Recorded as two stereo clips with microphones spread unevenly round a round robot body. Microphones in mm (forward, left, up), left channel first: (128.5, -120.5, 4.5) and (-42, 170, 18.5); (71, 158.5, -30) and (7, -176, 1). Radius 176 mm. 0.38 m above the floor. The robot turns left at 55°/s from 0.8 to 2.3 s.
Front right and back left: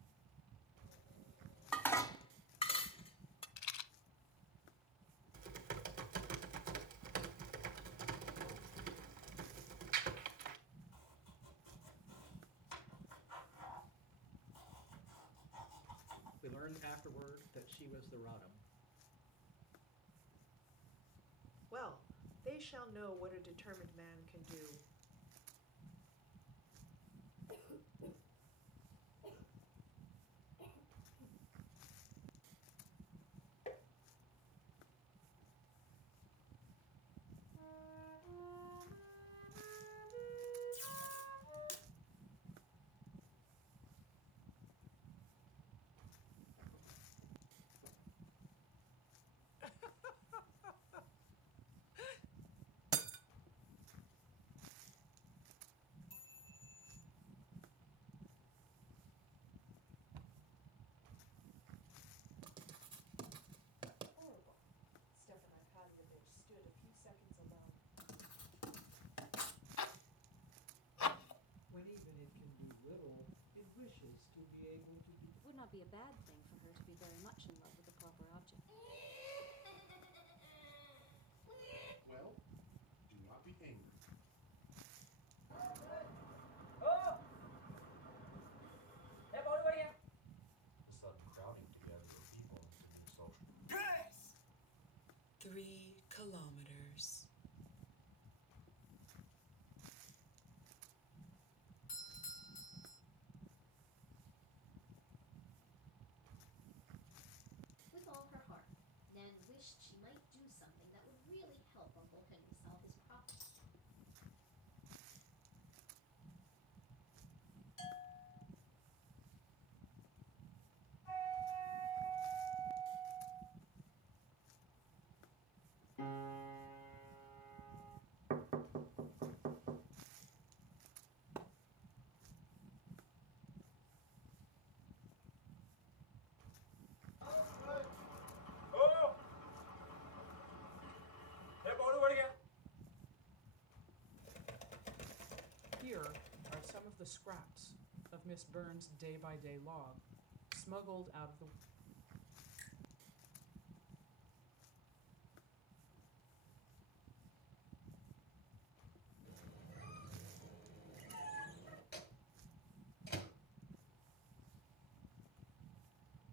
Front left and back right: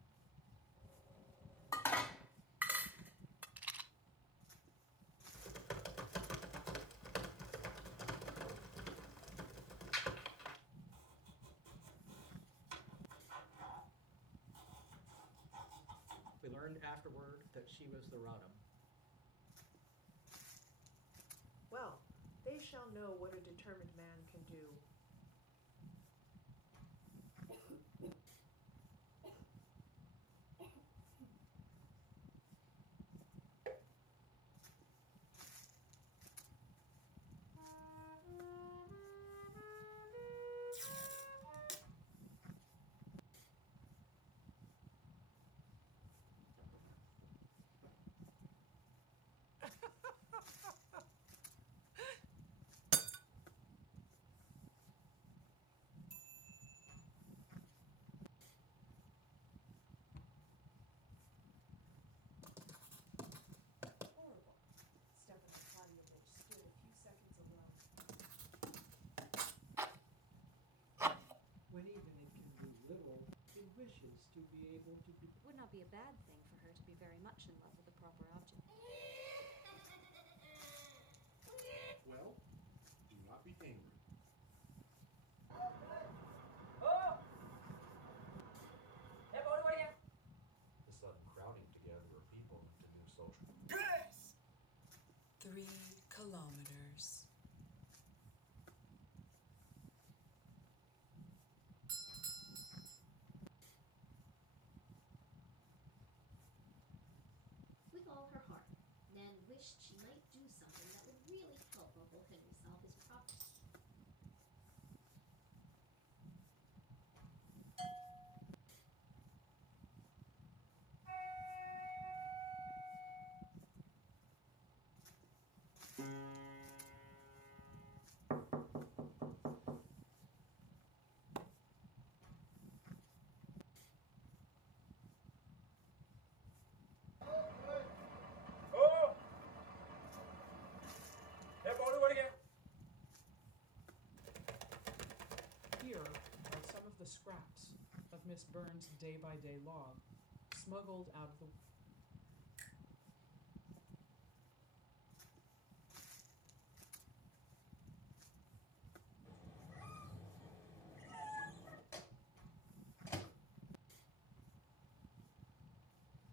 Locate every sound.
1.7 s dishes clattering: 20° left, 0.5 m; by 3.5 s 10° right, 0.5 m
3.6 s a rattle: 15° right, 0.5 m
5.3 s typing on a keyboard: 155° left, 1.4 m
10.9 s chopping: 100° right, 7 m
16.4 s a man speaking: 75° right, 1.4 m
21.7 s a woman speaking: 25° left, 1.3 m
27.5 s a cough: 50° right, 7 m
33.7 s tapping: 65° right, 0.7 m
37.6 s a flute: 135° right, 2.5 m
40.7 s tape being pulled: 10° right, 2.5 m
46.6 s a thud: 50° right, 4.5 m
49.6 s a giggle: 70° right, 0.5 m
52.9 s breaking glass: 160° right, 0.7 m
56.1 s a chime: 50° right, 7 m
60.1 s a cupboard door: 145° left, 0.8 m
62.4 s writing: 175° left, 1.3 m
64.2 s a woman speaking: 50° right, 7.5 m
68.0 s writing: 80° right, 1.5 m
69.8 s a zipper: 20° right, 0.8 m
71.7 s a man speaking: 50° right, 6.5 m
75.4 s a woman speaking: 95° right, 0.9 m
78.7 s laughter: 70° right, 4 m
82.0 s a man speaking: 40° right, 6.5 m
85.5 s a shout: 115° right, 1.1 m
90.9 s a man speaking: 90° right, 7 m
93.5 s a shout: 45° right, 1.4 m
95.4 s a woman speaking: 5° left, 1.4 m
101.9 s a doorbell: 85° right, 5.5 m
107.9 s a woman speaking: 40° right, 5.5 m
113.3 s a dropped coin: 45° right, 5 m
117.8 s a bell: 25° right, 3.5 m
121.0 s a flute: 50° right, 7.5 m
126.0 s a piano: 35° right, 4 m
128.3 s knocking: 175° right, 0.8 m
131.3 s a splash: 155° right, 0.5 m
137.2 s a shout: 35° right, 1.7 m
144.2 s typing on a keyboard: 125° right, 0.8 m
145.8 s a woman speaking: straight behind, 1.0 m
150.5 s a finger snap: 165° left, 1.4 m
152.6 s a finger snap: 100° right, 4.5 m
159.2 s a squeak: straight ahead, 1.9 m
161.9 s a microwave: straight ahead, 1.9 m